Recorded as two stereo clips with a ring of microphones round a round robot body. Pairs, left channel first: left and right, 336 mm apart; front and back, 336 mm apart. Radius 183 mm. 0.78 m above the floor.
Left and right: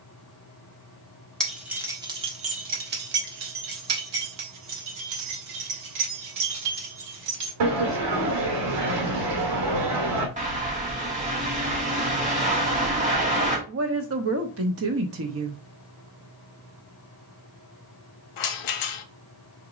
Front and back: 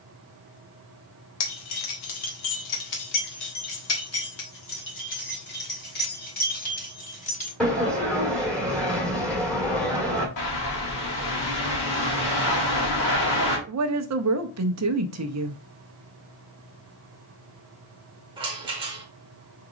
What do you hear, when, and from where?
1.4 s keys jangling: straight ahead, 1.5 m; by 7.5 s 70° right, 3.5 m
7.6 s a sliding door: 85° right, 2 m
10.4 s a bird: 25° right, 2.5 m
13.7 s a woman speaking: 140° right, 0.7 m
18.4 s a rattle: 105° left, 0.6 m